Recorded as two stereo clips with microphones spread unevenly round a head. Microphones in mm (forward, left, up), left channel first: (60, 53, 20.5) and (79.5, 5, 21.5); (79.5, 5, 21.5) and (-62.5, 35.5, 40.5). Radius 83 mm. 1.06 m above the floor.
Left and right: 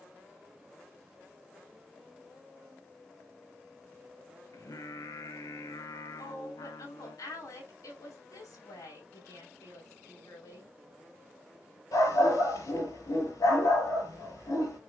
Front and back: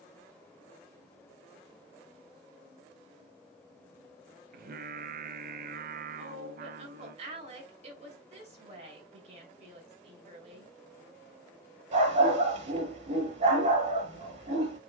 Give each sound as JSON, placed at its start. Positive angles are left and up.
{"t": 4.5, "sound": "singing", "azimuth_deg": 140, "distance_m": 0.8}
{"t": 6.2, "sound": "a woman speaking", "azimuth_deg": 120, "distance_m": 6.0}
{"t": 11.9, "sound": "a dog barking", "azimuth_deg": 125, "distance_m": 6.5}